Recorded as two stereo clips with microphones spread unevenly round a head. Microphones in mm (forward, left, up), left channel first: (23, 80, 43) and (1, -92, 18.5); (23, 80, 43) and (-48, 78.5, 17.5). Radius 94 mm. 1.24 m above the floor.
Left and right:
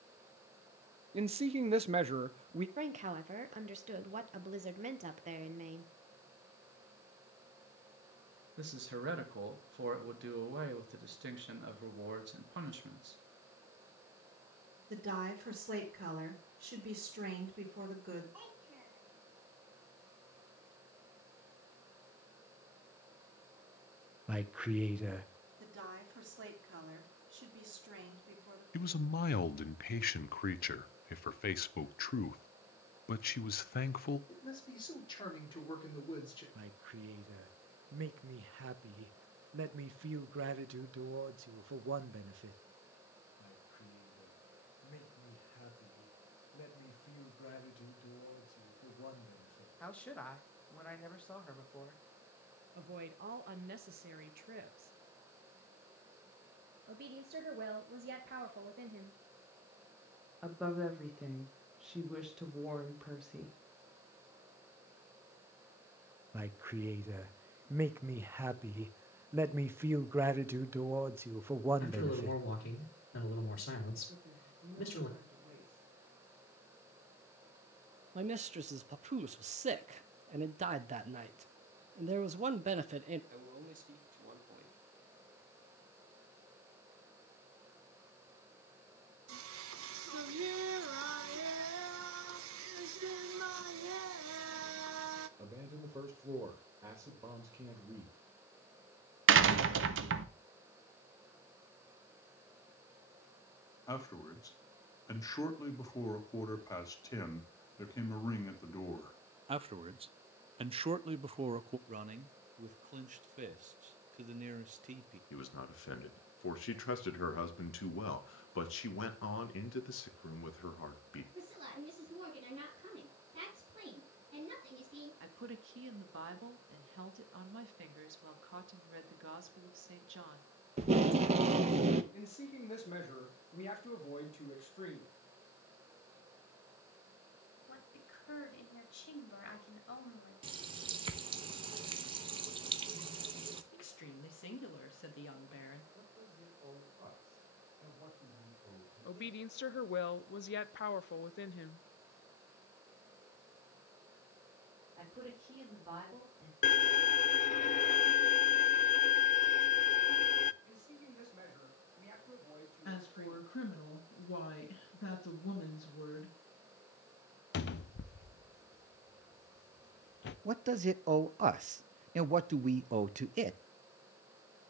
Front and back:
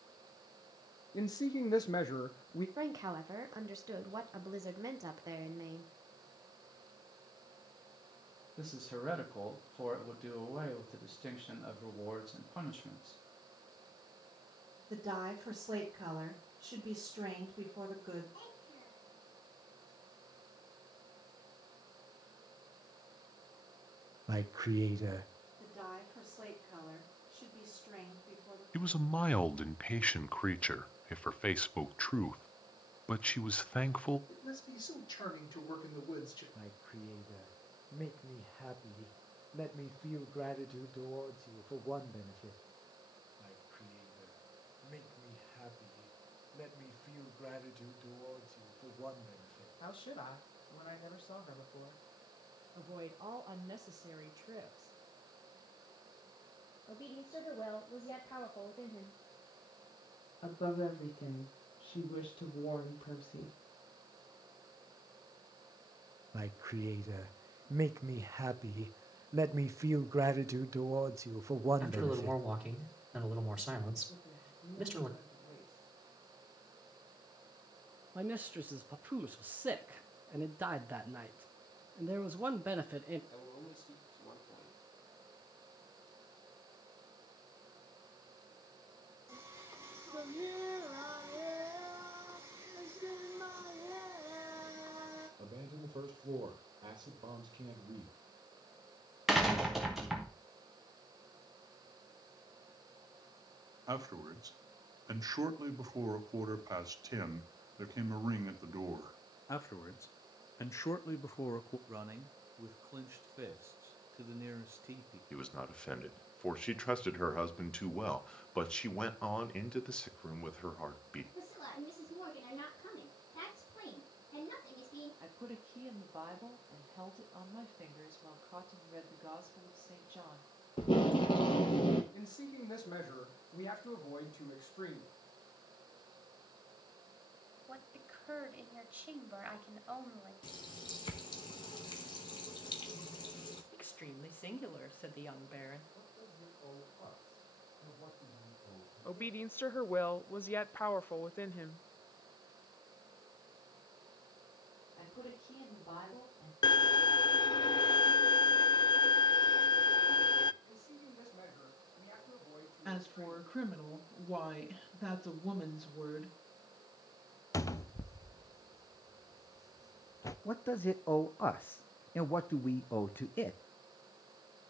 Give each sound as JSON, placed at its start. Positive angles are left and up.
{"t": 1.1, "sound": "a man speaking", "azimuth_deg": -55, "distance_m": 0.7}
{"t": 2.8, "sound": "a woman speaking", "azimuth_deg": -145, "distance_m": 1.2}
{"t": 8.6, "sound": "a man speaking", "azimuth_deg": -95, "distance_m": 2.0}
{"t": 14.9, "sound": "a woman speaking", "azimuth_deg": -135, "distance_m": 2.5}
{"t": 18.3, "sound": "a child speaking", "azimuth_deg": -15, "distance_m": 5.5}
{"t": 24.3, "sound": "a man speaking", "azimuth_deg": 180, "distance_m": 1.0}
{"t": 25.6, "sound": "a woman speaking", "azimuth_deg": -100, "distance_m": 2.5}
{"t": 28.7, "sound": "a man speaking", "azimuth_deg": 90, "distance_m": 0.6}
{"t": 34.3, "sound": "a man speaking", "azimuth_deg": 15, "distance_m": 4.0}
{"t": 36.5, "sound": "a man speaking", "azimuth_deg": -85, "distance_m": 0.8}
{"t": 43.4, "sound": "a man speaking", "azimuth_deg": 85, "distance_m": 2.5}
{"t": 49.8, "sound": "a man speaking", "azimuth_deg": 0, "distance_m": 1.8}
{"t": 52.8, "sound": "a woman speaking", "azimuth_deg": -135, "distance_m": 1.2}
{"t": 56.9, "sound": "a woman speaking", "azimuth_deg": -70, "distance_m": 1.2}
{"t": 60.4, "sound": "a woman speaking", "azimuth_deg": -15, "distance_m": 1.6}
{"t": 66.3, "sound": "a man speaking", "azimuth_deg": -170, "distance_m": 0.7}
{"t": 71.8, "sound": "a man speaking", "azimuth_deg": 95, "distance_m": 3.0}
{"t": 74.1, "sound": "a woman speaking", "azimuth_deg": -45, "distance_m": 3.5}
{"t": 78.2, "sound": "a man speaking", "azimuth_deg": -130, "distance_m": 0.6}
{"t": 83.3, "sound": "a man speaking", "azimuth_deg": -60, "distance_m": 2.5}
{"t": 89.3, "sound": "singing", "azimuth_deg": -95, "distance_m": 0.6}
{"t": 95.4, "sound": "a man speaking", "azimuth_deg": -165, "distance_m": 1.9}
{"t": 99.3, "sound": "a door slam", "azimuth_deg": -90, "distance_m": 0.9}
{"t": 103.9, "sound": "a man speaking", "azimuth_deg": 155, "distance_m": 1.5}
{"t": 109.5, "sound": "a man speaking", "azimuth_deg": -60, "distance_m": 0.6}
{"t": 111.9, "sound": "a man speaking", "azimuth_deg": -135, "distance_m": 0.9}
{"t": 115.3, "sound": "a man speaking", "azimuth_deg": 80, "distance_m": 1.4}
{"t": 121.3, "sound": "a woman speaking", "azimuth_deg": -40, "distance_m": 6.5}
{"t": 125.2, "sound": "a woman speaking", "azimuth_deg": -105, "distance_m": 1.6}
{"t": 130.8, "sound": "tape being pulled", "azimuth_deg": -40, "distance_m": 0.7}
{"t": 132.1, "sound": "a man speaking", "azimuth_deg": 25, "distance_m": 3.0}
{"t": 137.7, "sound": "a woman speaking", "azimuth_deg": 110, "distance_m": 3.0}
{"t": 140.4, "sound": "a running tap", "azimuth_deg": -35, "distance_m": 0.7}
{"t": 143.7, "sound": "a woman speaking", "azimuth_deg": 70, "distance_m": 2.0}
{"t": 145.9, "sound": "a man speaking", "azimuth_deg": -40, "distance_m": 5.0}
{"t": 149.1, "sound": "a woman speaking", "azimuth_deg": 75, "distance_m": 0.6}
{"t": 155.0, "sound": "a woman speaking", "azimuth_deg": -30, "distance_m": 5.5}
{"t": 156.6, "sound": "a violin", "azimuth_deg": 35, "distance_m": 0.5}
{"t": 160.6, "sound": "a man speaking", "azimuth_deg": -30, "distance_m": 7.5}
{"t": 162.8, "sound": "a woman speaking", "azimuth_deg": 95, "distance_m": 2.5}
{"t": 167.5, "sound": "a cupboard door", "azimuth_deg": 55, "distance_m": 0.5}
{"t": 170.4, "sound": "a man speaking", "azimuth_deg": -75, "distance_m": 0.5}